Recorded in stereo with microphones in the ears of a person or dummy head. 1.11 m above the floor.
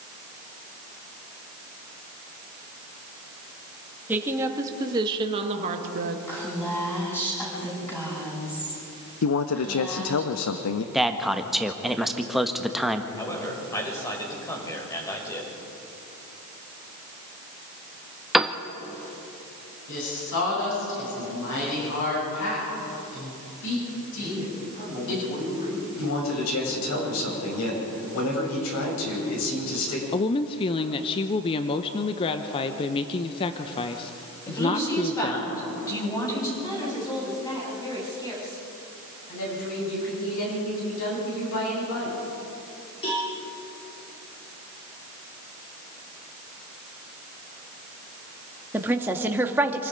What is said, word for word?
taking up his position on the hearthrug. Clash of the Gods. He wanted a chance to tell her something. Dad caught it too, and it must be close to the time. However, I decided to come here, and I did. This sawdust is a mighty hard path, and feet deep. It would. He wanted a chance to tell her something, yet whenever he tried to, it seemed to stick. A woman's feeling that she will be emotionally gratified by making a sacrifice is not proof that. Do you want it? Letters as old as that are very scarce. I never dreamed you could need anything to be done for you by anybody. The princess, in her fright,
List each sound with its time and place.
4.1 s a woman speaking: 15° right (ahead or behind), 2 m; by 6.2 s 50° right (ahead or behind), 1.4 m
6.3 s a woman speaking: 15° left (ahead or behind), 8.5 m
9.2 s a man speaking: 85° left, 0.9 m
10.9 s a man speaking: centre (ahead or behind), 1.2 m
13.2 s a man speaking: 20° left (ahead or behind), 5 m
18.3 s a piano: 5° right (ahead or behind), 0.6 m
19.9 s a woman speaking: 65° left (ahead or behind), 9.5 m
24.2 s a man speaking: 45° left (ahead or behind), 9 m
26.0 s a man speaking: 80° left, 7.5 m
30.1 s a woman speaking: 30° left (ahead or behind), 0.8 m
34.5 s a woman speaking: 20° left (ahead or behind), 7 m
36.6 s a woman speaking: 25° left (ahead or behind), 6.5 m
39.3 s a woman speaking: 70° left (ahead or behind), 10 m
43.0 s a cowbell: 30° left (ahead or behind), 6.5 m
48.7 s a woman speaking: 15° right (ahead or behind), 1.6 m